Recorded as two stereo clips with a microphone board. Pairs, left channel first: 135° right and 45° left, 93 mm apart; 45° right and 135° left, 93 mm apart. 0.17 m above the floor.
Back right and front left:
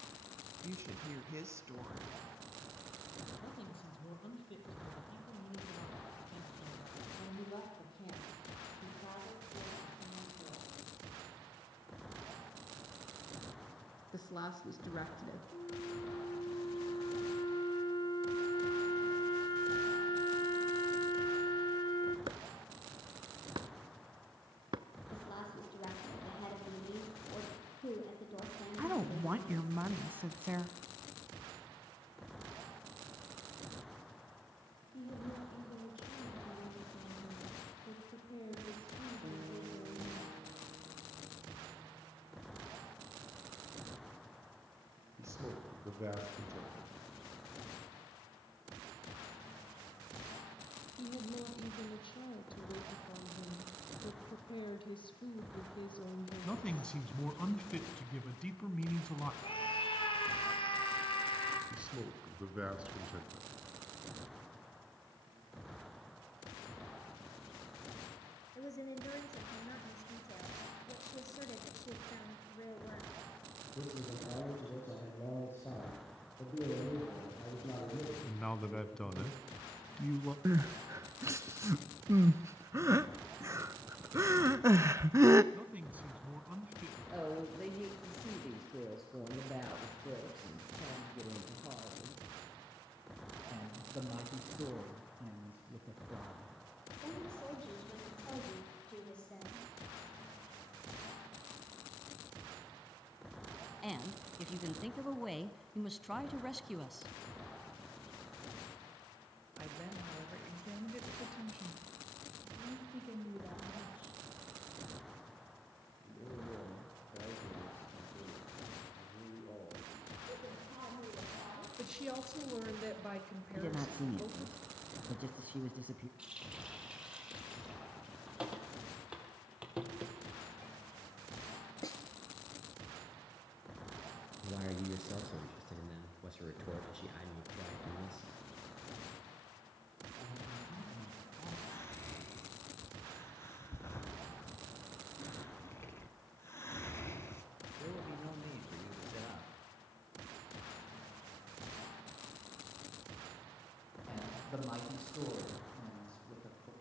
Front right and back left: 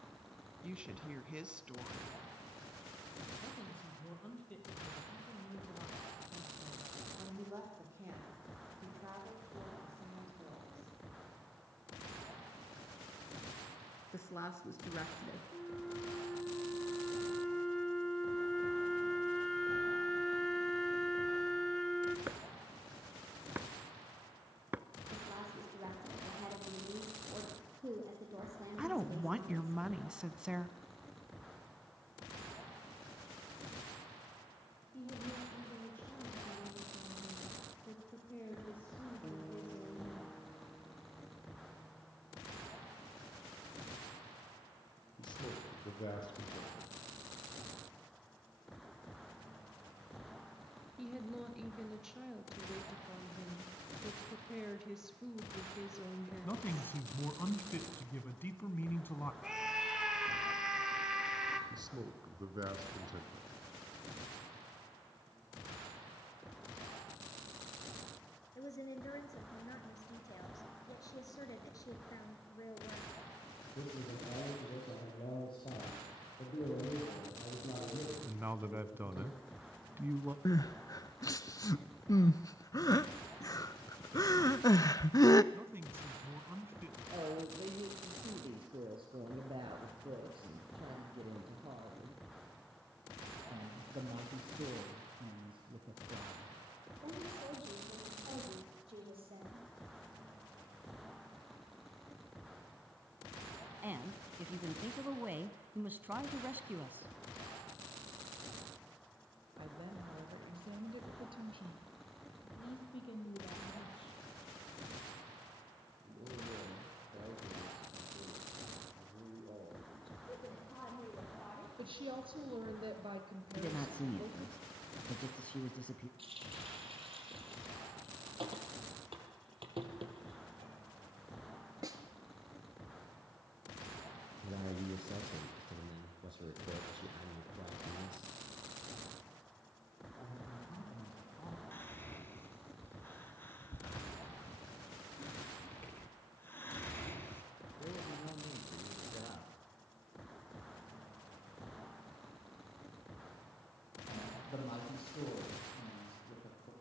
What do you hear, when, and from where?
0.6 s a woman speaking: 65° left, 1.4 m
3.4 s a man speaking: 120° right, 5 m
7.2 s a woman speaking: 165° right, 7.5 m
14.1 s a woman speaking: 100° right, 2.5 m
15.5 s a flute: 125° right, 1.4 m
22.3 s chopping: 70° left, 0.9 m
25.1 s a woman speaking: 175° right, 4 m
28.8 s a woman speaking: 70° left, 1.1 m
34.9 s a woman speaking: 110° right, 4.5 m
39.2 s a guitar: 35° left, 2.5 m
45.2 s a man speaking: 10° right, 5 m
51.0 s a woman speaking: 140° right, 2.5 m
56.4 s a man speaking: 70° right, 1.7 m
59.4 s a scream: 140° right, 4 m
61.7 s a man speaking: 120° left, 1.9 m
68.5 s a woman speaking: 90° right, 2 m
73.8 s a man speaking: 70° right, 7.5 m
78.2 s a man speaking: 155° left, 1.2 m
80.5 s crying: 5° right, 0.7 m
85.5 s a man speaking: 100° left, 1.5 m
87.1 s a woman speaking: 130° left, 3 m
93.5 s a man speaking: 115° left, 3 m
97.0 s a woman speaking: 145° left, 7.5 m
103.8 s a woman speaking: 135° left, 1.0 m
109.6 s a woman speaking: 125° left, 3 m
112.4 s a woman speaking: 25° right, 4.5 m
116.0 s a man speaking: 160° left, 5.5 m
120.3 s a woman speaking: 25° left, 3.5 m
121.8 s a woman speaking: 130° left, 3.5 m
123.6 s a man speaking: 5° left, 1.2 m
126.2 s a running tap: 125° left, 3.5 m
131.8 s a snare drum: straight behind, 2 m
134.4 s a man speaking: 125° left, 2 m
140.2 s a man speaking: 105° right, 5.5 m
141.7 s whispering: 95° right, 1.7 m
147.8 s a man speaking: 10° right, 3 m
154.1 s a man speaking: 55° right, 8.5 m